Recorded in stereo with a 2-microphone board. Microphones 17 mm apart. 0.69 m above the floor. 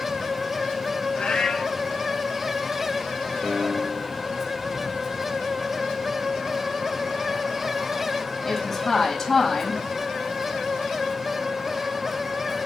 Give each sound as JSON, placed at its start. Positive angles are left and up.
{"t": 1.1, "sound": "a cat meowing", "side_deg": 70, "distance_m": 2.5}
{"t": 3.4, "sound": "a piano", "side_deg": -40, "distance_m": 2.0}
{"t": 8.4, "sound": "a woman speaking", "side_deg": 15, "distance_m": 4.5}